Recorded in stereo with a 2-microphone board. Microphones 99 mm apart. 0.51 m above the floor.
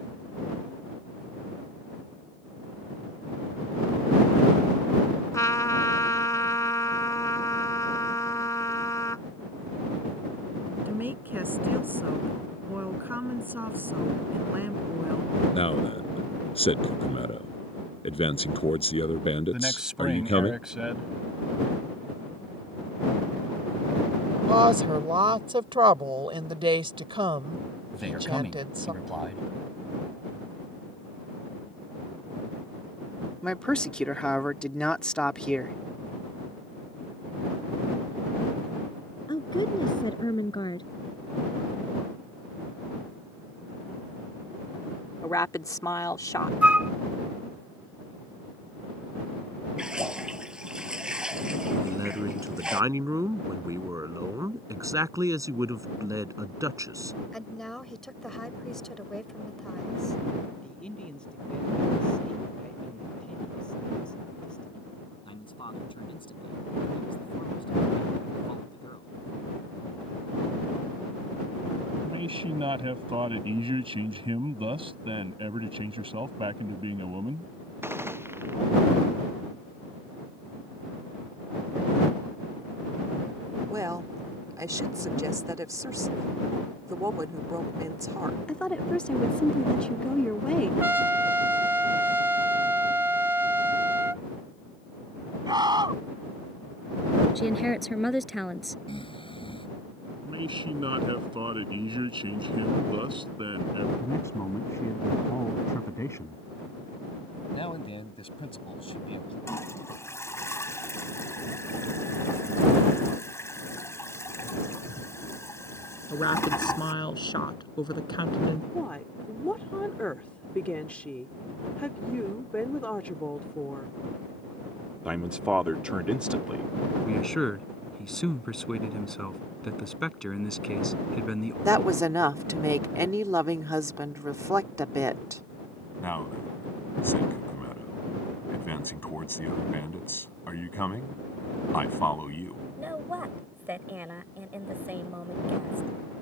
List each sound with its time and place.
5.3 s a trumpet: 30° left (ahead or behind)
10.8 s a woman speaking: 20° right (ahead or behind)
15.5 s a man speaking: 80° left
19.5 s a man speaking: 5° right (ahead or behind)
24.5 s a woman speaking: 65° right (ahead or behind)
27.9 s a man speaking: centre (ahead or behind)
33.4 s a man speaking: 10° left (ahead or behind)
39.3 s a woman speaking: 50° left (ahead or behind)
45.2 s a woman speaking: 35° left (ahead or behind)
46.6 s a flute: 15° right (ahead or behind)
49.8 s a splash: 10° right (ahead or behind)
51.8 s a man speaking: 35° right (ahead or behind)
57.3 s a woman speaking: 5° left (ahead or behind)
60.6 s a man speaking: 10° left (ahead or behind)
65.2 s a man speaking: 60° left (ahead or behind)
72.0 s a man speaking: 70° right (ahead or behind)
77.8 s a gunshot: 25° right (ahead or behind)
83.7 s a woman speaking: 35° right (ahead or behind)
88.5 s a woman speaking: 10° left (ahead or behind)
90.8 s a trumpet: 20° right (ahead or behind)
95.5 s a scream: 45° right (ahead or behind)
97.3 s a woman speaking: centre (ahead or behind)
98.9 s snoring: 65° left (ahead or behind)
100.2 s a man speaking: 60° right (ahead or behind)
104.0 s a man speaking: 30° left (ahead or behind)
107.5 s a man speaking: 75° left (ahead or behind)
109.5 s a toilet flushing: 30° left (ahead or behind)
116.1 s a woman speaking: 50° left (ahead or behind)
118.7 s a woman speaking: 15° left (ahead or behind)
125.0 s a man speaking: 10° right (ahead or behind)
127.0 s a man speaking: 5° left (ahead or behind)
131.7 s a woman speaking: 30° right (ahead or behind)
136.0 s a man speaking: 25° left (ahead or behind)
142.8 s a woman speaking: 20° right (ahead or behind)